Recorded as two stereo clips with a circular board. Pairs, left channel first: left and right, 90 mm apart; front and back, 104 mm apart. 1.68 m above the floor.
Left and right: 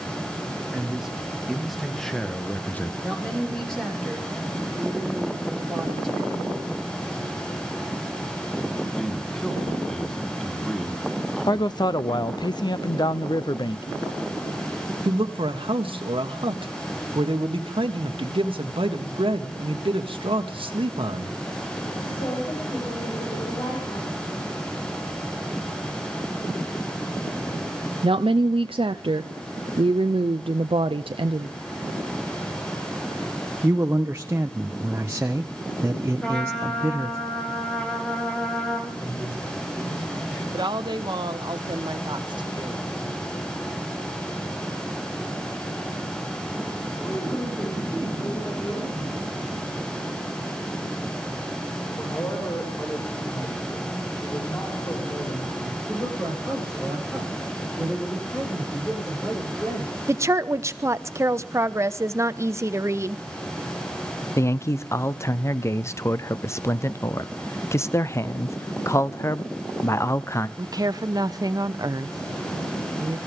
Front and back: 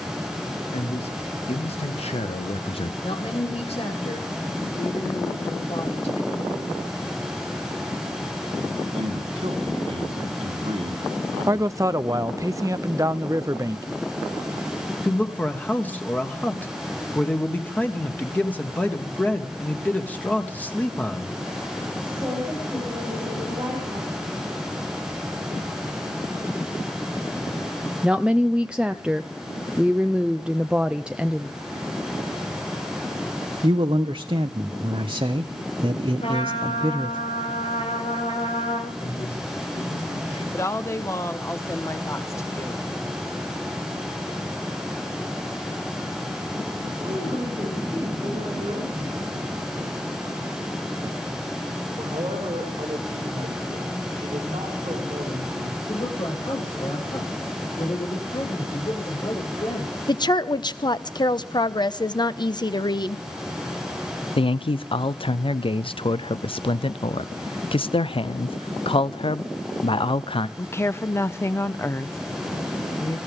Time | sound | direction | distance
0.7 | a man speaking | 5° right | 2.5 m
3.0 | a woman speaking | 10° left | 5.5 m
8.9 | a man speaking | 175° left | 3 m
11.5 | a man speaking | 125° left | 0.6 m
15.0 | a man speaking | 75° right | 1.4 m
22.0 | a woman speaking | 105° left | 8 m
28.0 | a woman speaking | 100° right | 0.5 m
33.6 | a man speaking | 150° right | 0.8 m
36.2 | a trumpet | 10° left | 3 m
39.0 | a man speaking | 5° right | 7 m
40.5 | a woman speaking | 60° right | 1.4 m
47.0 | a woman speaking | 150° left | 9.5 m
52.0 | a man speaking | 145° left | 5.5 m
55.9 | a man speaking | 25° left | 8.5 m
60.1 | a woman speaking | 35° right | 0.9 m
64.4 | a man speaking | 30° left | 0.6 m
70.6 | a woman speaking | 60° right | 0.7 m